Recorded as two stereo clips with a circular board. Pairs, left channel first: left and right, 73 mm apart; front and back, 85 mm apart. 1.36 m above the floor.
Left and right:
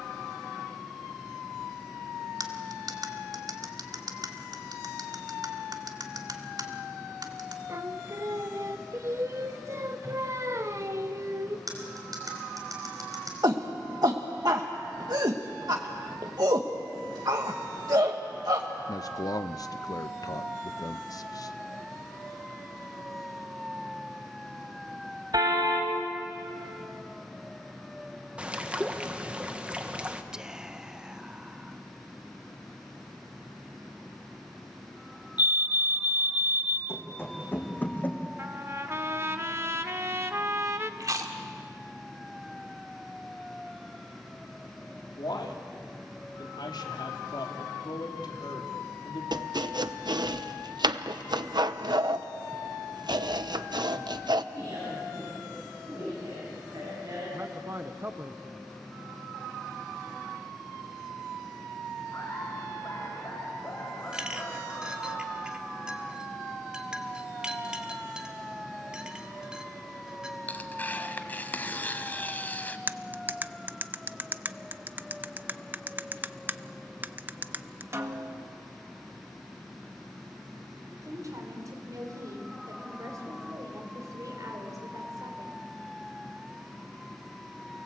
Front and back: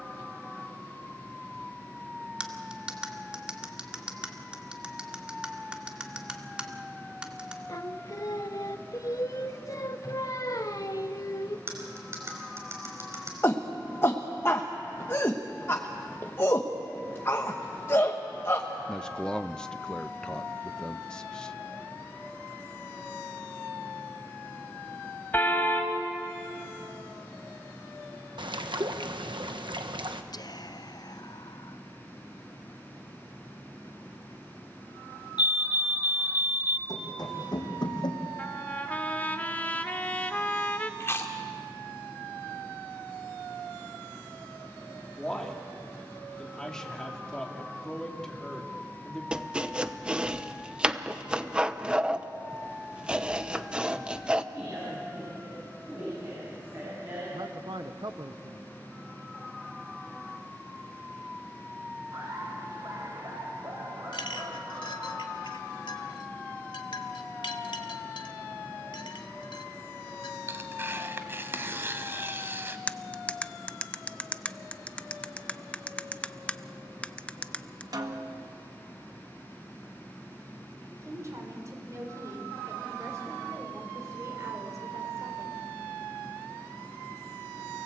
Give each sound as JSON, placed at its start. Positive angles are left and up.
{"t": 2.4, "sound": "cutlery clinking", "azimuth_deg": -105, "distance_m": 1.8}
{"t": 7.7, "sound": "singing", "azimuth_deg": -45, "distance_m": 1.0}
{"t": 11.7, "sound": "cutlery clinking", "azimuth_deg": -125, "distance_m": 5.0}
{"t": 13.4, "sound": "a shout", "azimuth_deg": -60, "distance_m": 1.3}
{"t": 18.9, "sound": "a man speaking", "azimuth_deg": 80, "distance_m": 0.6}
{"t": 25.3, "sound": "a car horn", "azimuth_deg": -65, "distance_m": 3.5}
{"t": 28.4, "sound": "a bird", "azimuth_deg": -165, "distance_m": 1.3}
{"t": 30.3, "sound": "whispering", "azimuth_deg": -10, "distance_m": 0.6}
{"t": 35.4, "sound": "a fire alarm", "azimuth_deg": -125, "distance_m": 1.1}
{"t": 36.9, "sound": "running footsteps", "azimuth_deg": 35, "distance_m": 4.0}
{"t": 38.4, "sound": "a trumpet", "azimuth_deg": -60, "distance_m": 1.2}
{"t": 41.0, "sound": "chewing", "azimuth_deg": -60, "distance_m": 1.9}
{"t": 45.2, "sound": "a man speaking", "azimuth_deg": 85, "distance_m": 3.0}
{"t": 49.3, "sound": "chopping", "azimuth_deg": -100, "distance_m": 0.8}
{"t": 54.5, "sound": "a woman speaking", "azimuth_deg": -125, "distance_m": 9.0}
{"t": 57.3, "sound": "a man speaking", "azimuth_deg": -145, "distance_m": 0.7}
{"t": 62.1, "sound": "laughter", "azimuth_deg": 140, "distance_m": 4.0}
{"t": 64.1, "sound": "a clink", "azimuth_deg": -10, "distance_m": 1.6}
{"t": 70.5, "sound": "tearing paper", "azimuth_deg": 140, "distance_m": 1.4}
{"t": 72.9, "sound": "cutlery clinking", "azimuth_deg": -60, "distance_m": 0.5}
{"t": 77.9, "sound": "a snare drum", "azimuth_deg": -140, "distance_m": 1.6}
{"t": 81.0, "sound": "a woman speaking", "azimuth_deg": -130, "distance_m": 5.0}